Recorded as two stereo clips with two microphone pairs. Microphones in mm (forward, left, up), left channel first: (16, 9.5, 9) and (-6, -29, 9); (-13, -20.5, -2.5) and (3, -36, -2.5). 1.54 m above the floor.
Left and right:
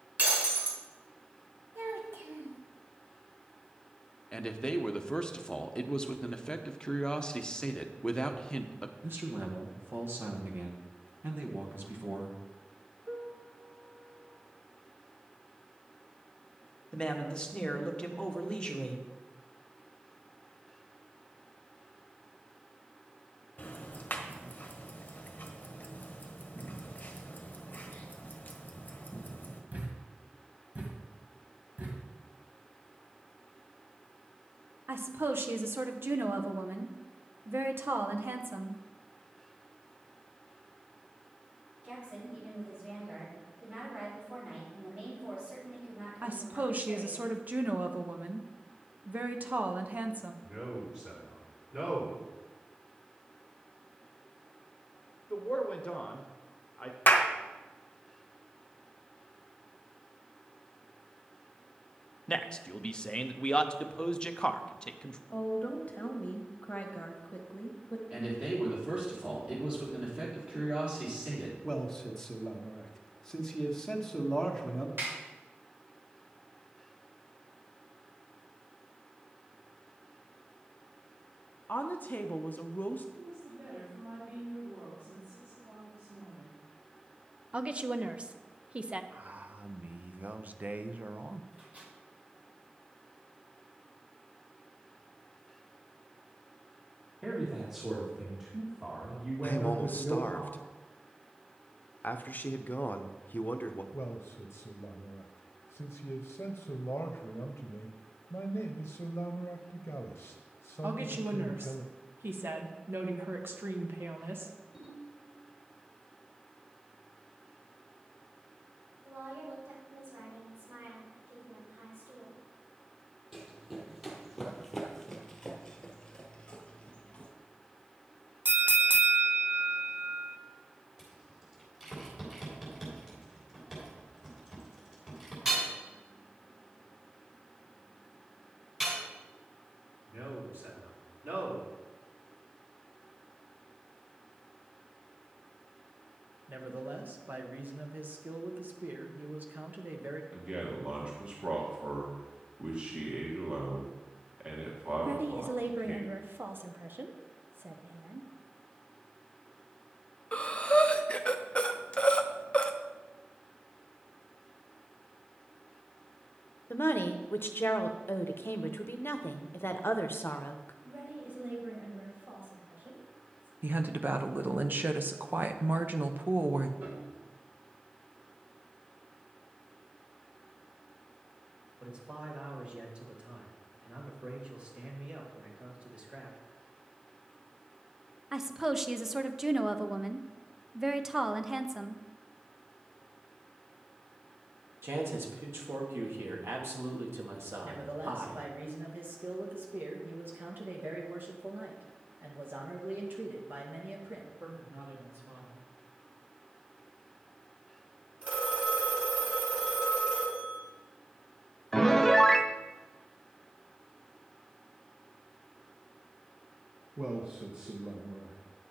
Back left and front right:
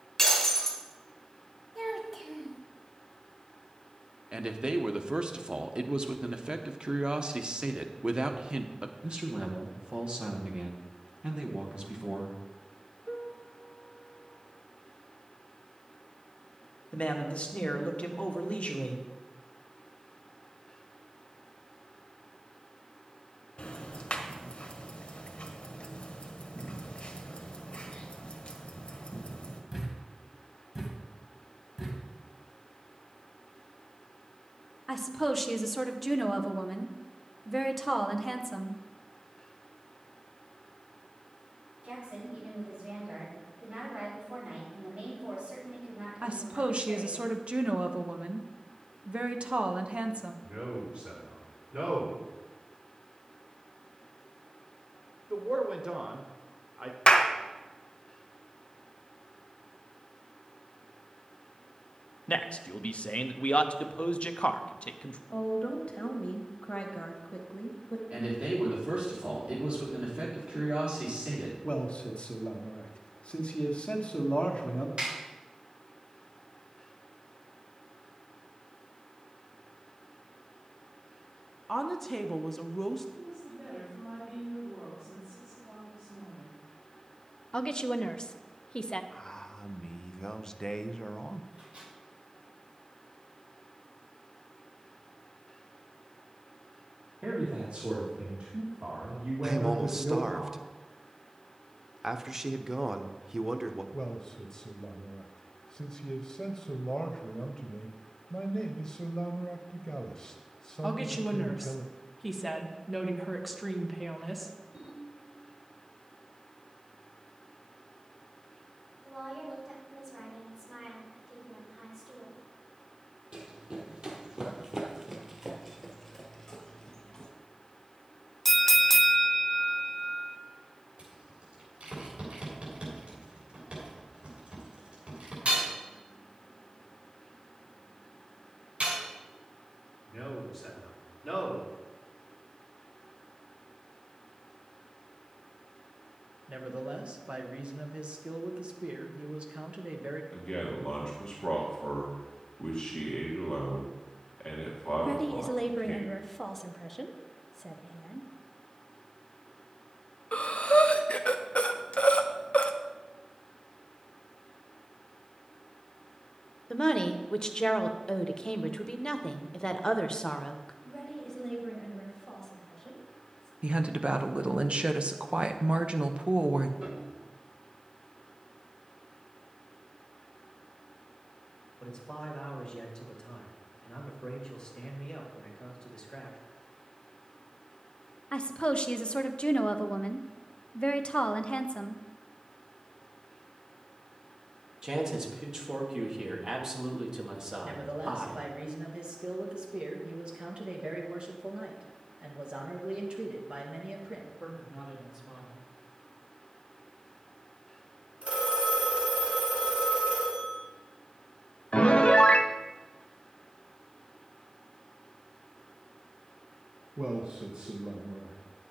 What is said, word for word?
And if they were the first to fall, it was with an effect of curiosity sated, without hint of Mister Lamel falls silent again, and they walk as before. The man with the sneer looked him over leisurely. I suppose she is a sort of Juno of a woman, very tall and handsome. Jackson, even with his vanguard, could not arrive before night, and the main force certainly could not... I suppose she is a sort of Juno of a woman, very tall and handsome. No, Seven. No. The war went on. I... Next, you'll be saying that we ought to depose Jacquard and take control. Oh, don't tell me, cried Garth quickly. But... And if they were the first to fall, it was with an effect of curiosity sated. Well, said Sir Lamorak, since he has sent so large a number... On the table was a roast. Letter from my being in the world since six o'clock this morning. I'll get you a nurse, he said. Ah, me, those days are on. Carry that sort of thing too far. You I'm almost starved. After she had gone, he wondered what... Well, said Sir Lamorak, since he has sent so largely unto me, my name is Sir Lamorak de Gallis. I'll get you a nurse, he said, noting her extreme paleness. The lawyer looked up from his writing and smiled, giving him a high stool. No. Nevertheless, by reason of his skill with the spear, he was counted a very... Again, lunch was brought her, which she ate alone, and at five o'clock... Freddie is laboring under a false impression, said Anne. The money which Gerald owed to Cambridge would be nothing if that other sorrow... Freddie is laboring under a false impression. He hunted about a little and showed us a quiet marginal pool where... But it's five hours yet till the time, and I'm afraid she'll stand me up when it comes to the scrap. I suppose she is a sort of Juno of a woman, very tall and handsome. Chance has pitchforked you here absolutely to my side. Nevertheless, I. by reason of his skill with the spear, he was counted a very worshipful knight, and was honorably entreated by many a prince. Burton nodded and smiled. Well, said Sir Lamorak,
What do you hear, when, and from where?
0.2 s breaking glass: 160° right, 3.5 m
1.8 s a child speaking: 130° right, 1.6 m
4.3 s a man speaking: 10° right, 0.8 m
9.0 s a man speaking: 90° right, 1.7 m
13.1 s a piano: 155° right, 2 m
16.9 s a man speaking: 130° left, 1.3 m
23.6 s ticking: 110° left, 1.2 m
29.7 s a thud: 120° right, 1.8 m
34.9 s a woman speaking: 140° right, 1.0 m
41.8 s a woman speaking: 60° right, 4.5 m
46.2 s a woman speaking: 70° right, 0.9 m
50.4 s a man speaking: 55° right, 5 m
55.3 s a man speaking: straight ahead, 1.0 m
57.1 s a clap: 95° left, 1.0 m
62.3 s a man speaking: 130° left, 0.7 m
65.3 s a woman speaking: 115° left, 1.4 m
68.1 s a man speaking: 50° right, 4 m
71.6 s a man speaking: 140° left, 1.5 m
75.0 s a snare drum: 85° right, 4.5 m
81.7 s a woman speaking: 55° left, 0.6 m
83.2 s a woman speaking: 100° right, 3 m
87.5 s a woman speaking: straight behind, 0.7 m
89.1 s a man speaking: 165° right, 0.6 m
91.5 s a microwave: 70° right, 5 m
97.2 s a man speaking: 40° right, 1.8 m
99.4 s a man speaking: 20° left, 0.7 m
103.9 s a man speaking: 70° left, 0.8 m
110.8 s a woman speaking: 140° right, 1.3 m
114.7 s a ringtone: 45° right, 3.5 m
119.0 s a woman speaking: 120° right, 5.5 m
123.3 s running footsteps: 40° right, 2.5 m; by 127.3 s 100° left, 1.9 m
128.4 s a bell: 150° right, 0.5 m
131.0 s a rattle: 40° right, 3.5 m
135.4 s hammering: 40° right, 4.5 m
140.1 s a man speaking: 140° right, 4 m
146.5 s a man speaking: 75° right, 1.3 m
150.3 s a man speaking: straight behind, 1.7 m
155.0 s a woman speaking: 150° right, 1.0 m
160.3 s breathing: 125° left, 0.6 m
166.7 s a woman speaking: 80° left, 0.8 m
170.8 s a woman speaking: 160° right, 3 m
173.6 s a woman speaking: 75° right, 0.8 m
176.8 s a piano: 80° right, 1.5 m
181.8 s a man speaking: straight behind, 2 m
188.3 s a woman speaking: 160° left, 0.7 m
194.8 s a man speaking: 110° right, 2.0 m
197.6 s a man speaking: 80° right, 2 m
204.4 s a man speaking: 110° right, 3 m
208.2 s a phone ringing: 55° right, 5 m
211.7 s a piano: 145° left, 0.5 m
217.0 s a man speaking: 60° right, 1.2 m